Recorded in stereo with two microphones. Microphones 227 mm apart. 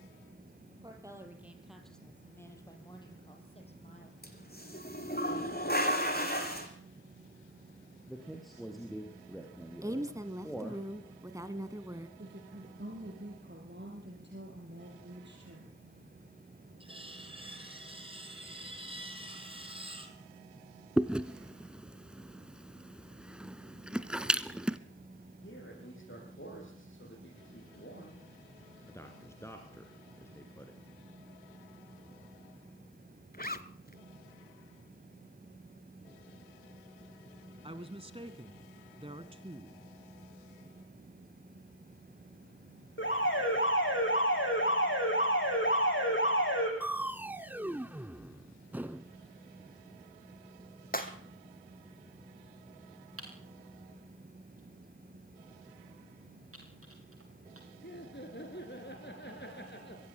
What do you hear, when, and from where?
0.7 s a woman speaking: 20° right (ahead or behind), 4.5 m; by 4.1 s 30° left (ahead or behind), 6.5 m
4.2 s a toilet flushing: 45° left (ahead or behind), 3.5 m
8.1 s a man speaking: centre (ahead or behind), 4 m
9.8 s a woman speaking: 15° right (ahead or behind), 1.3 m
12.2 s a woman speaking: 50° right (ahead or behind), 4.5 m
16.8 s cutlery clinking: 25° right (ahead or behind), 3 m
21.0 s chewing: 5° right (ahead or behind), 1.0 m
25.4 s a man speaking: 60° left (ahead or behind), 8 m
28.9 s a man speaking: 10° left (ahead or behind), 1.7 m
33.3 s a zipper: 45° left (ahead or behind), 1.0 m
37.6 s a woman speaking: 25° right (ahead or behind), 1.1 m
43.0 s an alarm: 60° left (ahead or behind), 8 m
46.8 s crushing: 10° right (ahead or behind), 0.6 m
50.9 s breaking glass: 40° left (ahead or behind), 2.5 m
53.2 s typing on a keyboard: 75° right (ahead or behind), 7 m
57.8 s laughter: 50° left (ahead or behind), 2.5 m